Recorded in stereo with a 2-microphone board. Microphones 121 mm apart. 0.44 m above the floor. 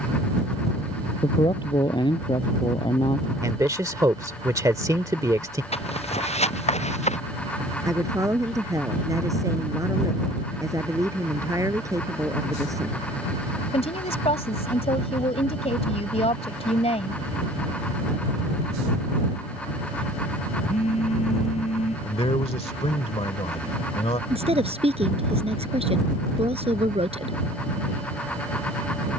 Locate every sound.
1.2 s a man speaking: 40° left (ahead or behind)
3.4 s a man speaking: 30° right (ahead or behind)
5.7 s footsteps: 60° left (ahead or behind); by 7.2 s 70° left (ahead or behind)
7.8 s a woman speaking: 25° right (ahead or behind)
13.7 s a woman speaking: 60° left (ahead or behind)
20.7 s a phone buzzing: 65° left (ahead or behind)
22.1 s a man speaking: 55° left (ahead or behind)
24.3 s a woman speaking: 55° right (ahead or behind)